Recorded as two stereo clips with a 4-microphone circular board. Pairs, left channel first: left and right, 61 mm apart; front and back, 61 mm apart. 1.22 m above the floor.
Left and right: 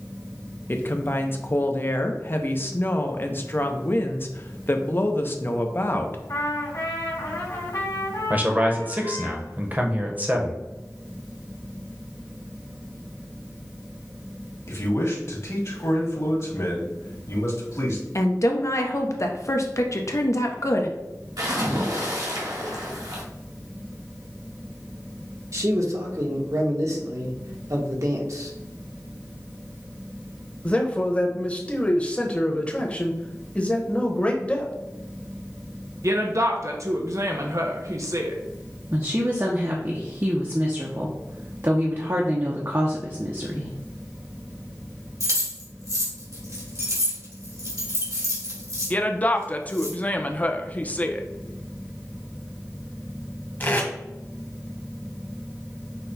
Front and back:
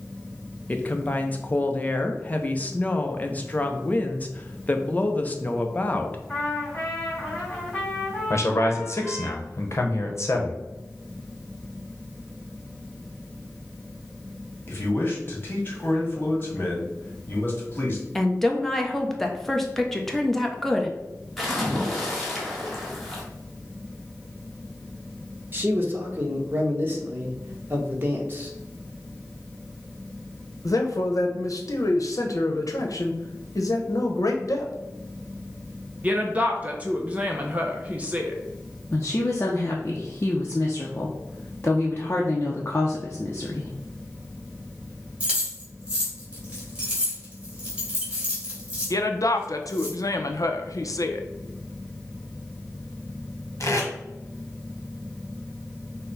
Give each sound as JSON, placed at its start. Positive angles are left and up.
{"t": 0.7, "sound": "a woman speaking", "azimuth_deg": 55, "distance_m": 0.6}
{"t": 6.3, "sound": "a trumpet", "azimuth_deg": 70, "distance_m": 2.0}
{"t": 8.3, "sound": "a man speaking", "azimuth_deg": -30, "distance_m": 0.9}
{"t": 14.7, "sound": "a man speaking", "azimuth_deg": 55, "distance_m": 1.8}
{"t": 18.1, "sound": "a woman speaking", "azimuth_deg": 85, "distance_m": 0.8}
{"t": 21.4, "sound": "a splash", "azimuth_deg": -90, "distance_m": 1.4}
{"t": 25.5, "sound": "a man speaking", "azimuth_deg": -125, "distance_m": 1.1}
{"t": 30.6, "sound": "a man speaking", "azimuth_deg": 20, "distance_m": 0.9}
{"t": 36.0, "sound": "a woman speaking", "azimuth_deg": -115, "distance_m": 0.6}
{"t": 38.9, "sound": "a woman speaking", "azimuth_deg": -55, "distance_m": 0.7}
{"t": 45.2, "sound": "keys jangling", "azimuth_deg": -110, "distance_m": 2.0}
{"t": 48.9, "sound": "a woman speaking", "azimuth_deg": 25, "distance_m": 0.6}
{"t": 53.6, "sound": "tape being pulled", "azimuth_deg": 30, "distance_m": 1.2}